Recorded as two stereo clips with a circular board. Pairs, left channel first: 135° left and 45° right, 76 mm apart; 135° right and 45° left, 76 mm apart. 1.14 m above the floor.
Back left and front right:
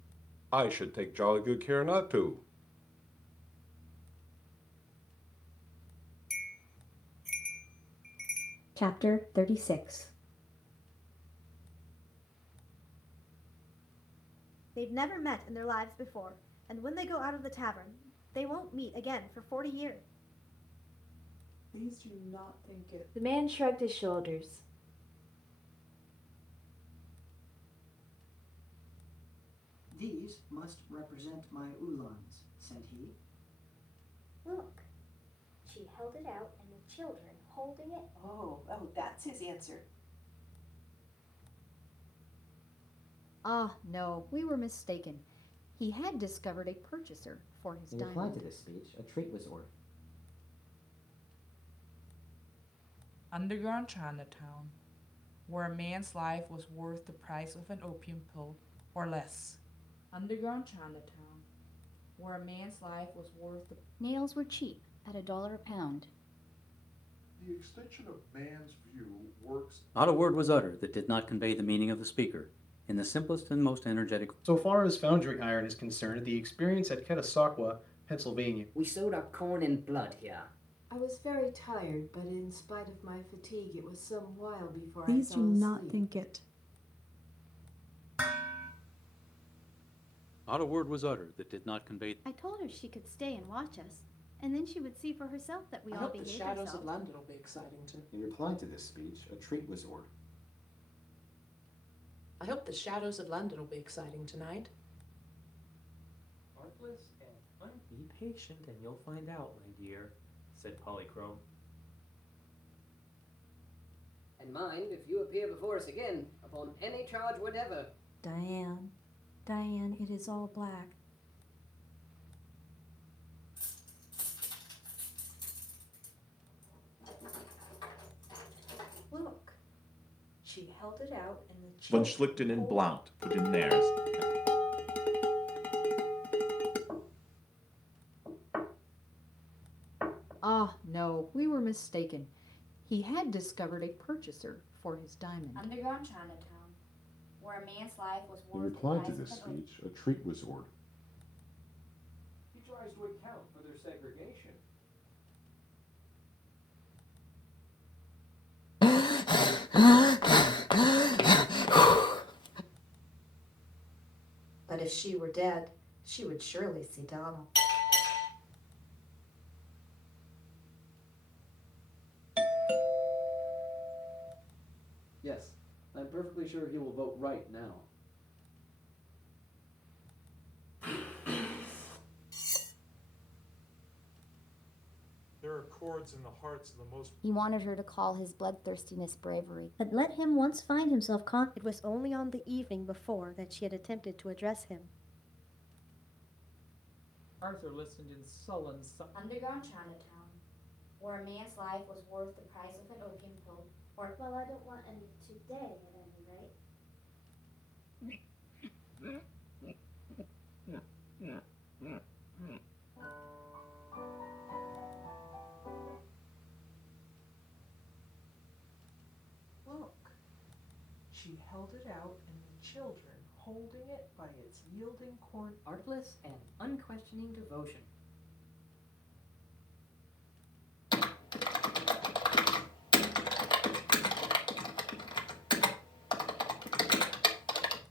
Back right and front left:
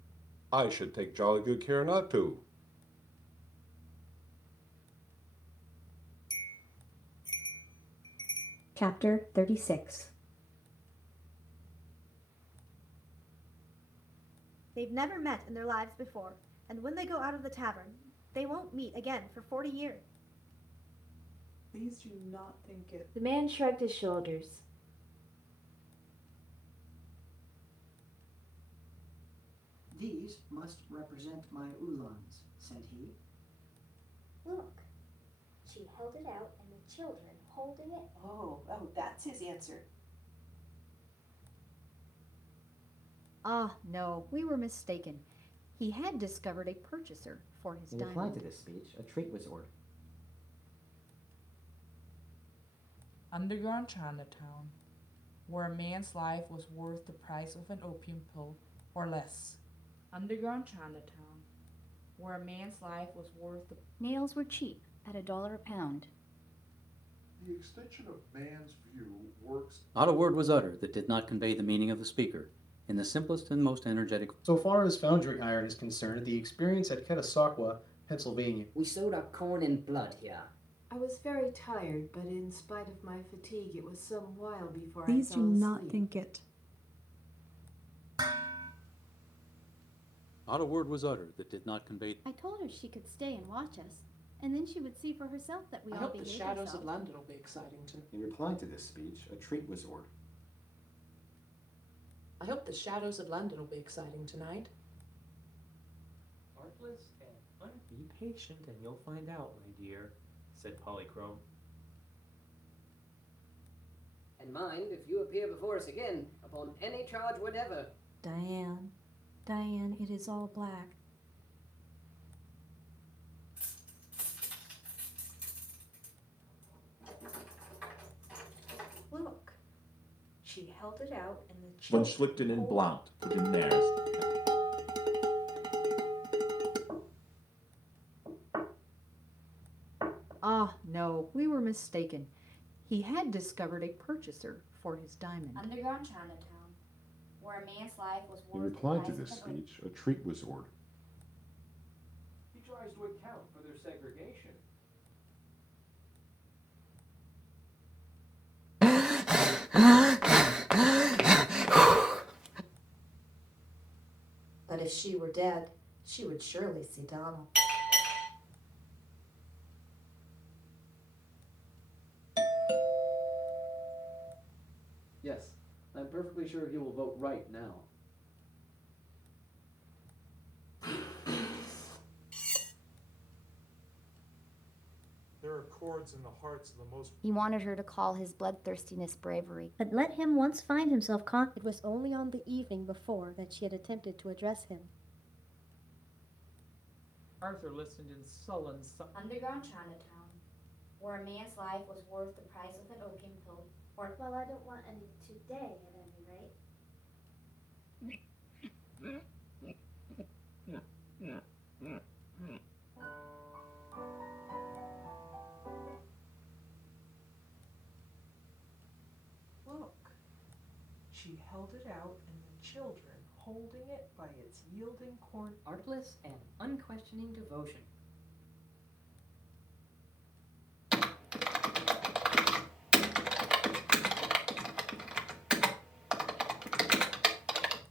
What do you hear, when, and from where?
0.5 s a man speaking: 25° left, 1.1 m
6.3 s a bell: 140° right, 1.6 m
8.8 s a woman speaking: 170° left, 0.7 m
14.8 s a woman speaking: 90° left, 1.3 m
21.7 s a woman speaking: 130° left, 7 m
23.1 s a woman speaking: 30° left, 1.0 m
29.9 s a man speaking: 75° left, 10 m
34.5 s a woman speaking: 25° left, 6.5 m
38.1 s a woman speaking: 75° left, 9 m
43.4 s a woman speaking: 95° left, 1.0 m
47.9 s a man speaking: 115° left, 1.1 m
53.3 s a woman speaking: 135° right, 1.1 m
60.1 s a woman speaking: 115° left, 1.3 m
64.0 s a woman speaking: 170° left, 1.0 m
67.4 s a man speaking: 70° left, 7.5 m
70.0 s a man speaking: 80° left, 0.8 m
74.5 s a man speaking: 150° right, 1.5 m
78.8 s a man speaking: 20° left, 3 m
80.9 s a woman speaking: 165° left, 3 m
85.1 s a woman speaking: 5° right, 0.9 m
88.2 s dishes clattering: 30° left, 5.5 m
90.5 s a man speaking: 150° right, 0.5 m
92.2 s a woman speaking: 55° left, 1.2 m
95.9 s a woman speaking: 85° left, 3.5 m
98.1 s a man speaking: 170° left, 2 m
102.4 s a woman speaking: 45° left, 2.5 m
106.5 s a man speaking: 85° left, 6.5 m
107.9 s a man speaking: 85° left, 1.7 m
114.4 s a man speaking: 170° left, 3.5 m
118.2 s a woman speaking: 85° left, 1.3 m
123.6 s keys jangling: 120° left, 6.5 m
129.1 s a woman speaking: 150° left, 5.5 m
131.9 s a man speaking: 135° right, 1.7 m
133.2 s dishes clattering: 65° left, 1.0 m
136.9 s knocking: 45° left, 4 m
140.4 s a woman speaking: 100° left, 1.2 m
145.6 s a woman speaking: 70° left, 9 m
148.5 s a man speaking: 130° left, 1.0 m
152.5 s a man speaking: 105° left, 5 m
158.8 s breathing: 125° left, 0.6 m
164.7 s a woman speaking: 55° left, 5 m
167.6 s a bell: 120° left, 6 m
172.4 s a doorbell: 30° left, 1.6 m
175.2 s a man speaking: 145° left, 3 m
180.8 s throat clearing: 160° right, 2 m
182.3 s cutlery clinking: 150° left, 0.7 m
185.4 s a man speaking: 55° left, 2.5 m
187.2 s a woman speaking: 145° left, 0.5 m
189.8 s a woman speaking: 120° left, 0.9 m
191.6 s a woman speaking: 45° left, 0.6 m
197.4 s a woman speaking: 125° left, 1.7 m
199.1 s a woman speaking: 155° left, 5.5 m
204.2 s a woman speaking: 130° left, 4.5 m
208.0 s a squeak: 160° left, 0.7 m
213.0 s a piano: 100° left, 5.5 m
219.7 s a woman speaking: 95° left, 7.5 m
225.7 s a man speaking: 80° left, 3 m
230.9 s typing on a keyboard: 125° left, 1.3 m